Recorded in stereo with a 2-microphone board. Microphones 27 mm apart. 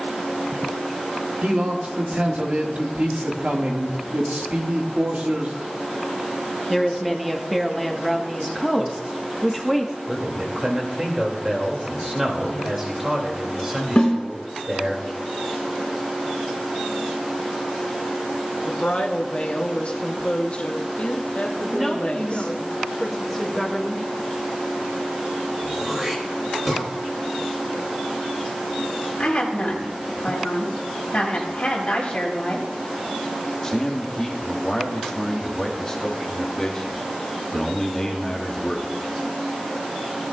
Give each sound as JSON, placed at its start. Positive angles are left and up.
{"t": 1.4, "sound": "a man speaking", "side_deg": -60, "distance_m": 1.8}
{"t": 6.7, "sound": "a woman speaking", "side_deg": -5, "distance_m": 1.3}
{"t": 10.1, "sound": "a man speaking", "side_deg": -15, "distance_m": 2.5}
{"t": 13.9, "sound": "a snare drum", "side_deg": 40, "distance_m": 5.5}
{"t": 18.7, "sound": "a woman speaking", "side_deg": 45, "distance_m": 1.1}
{"t": 21.6, "sound": "a woman speaking", "side_deg": -5, "distance_m": 2.0}
{"t": 25.6, "sound": "throat clearing", "side_deg": -10, "distance_m": 3.0}
{"t": 29.2, "sound": "a woman speaking", "side_deg": 45, "distance_m": 5.5}
{"t": 33.6, "sound": "a man speaking", "side_deg": 15, "distance_m": 1.7}